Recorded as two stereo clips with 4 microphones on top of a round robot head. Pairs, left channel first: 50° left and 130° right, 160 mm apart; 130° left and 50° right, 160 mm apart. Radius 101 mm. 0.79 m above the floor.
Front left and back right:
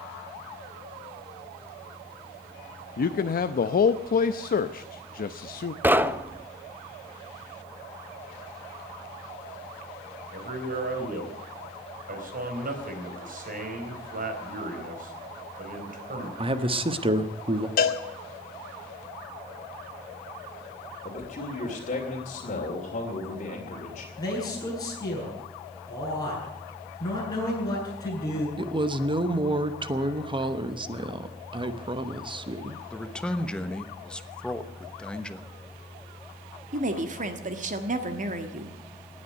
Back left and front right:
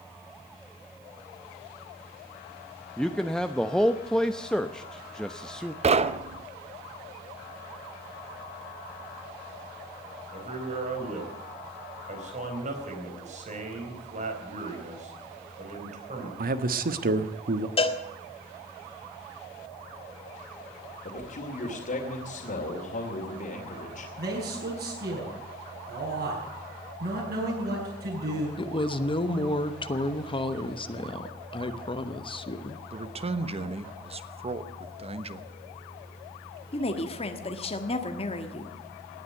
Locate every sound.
3.0 s a man speaking: 45° left, 0.7 m
5.8 s knocking: 60° right, 0.7 m
10.3 s a man speaking: 95° right, 4 m
16.4 s a man speaking: 75° right, 1.2 m
17.8 s a cowbell: 80° left, 1.5 m
21.1 s a man speaking: 95° left, 2.5 m
24.2 s a man speaking: 20° right, 9 m
28.6 s a woman speaking: straight behind, 1.1 m
32.9 s a man speaking: 35° right, 1.2 m
36.7 s a woman speaking: 175° right, 1.4 m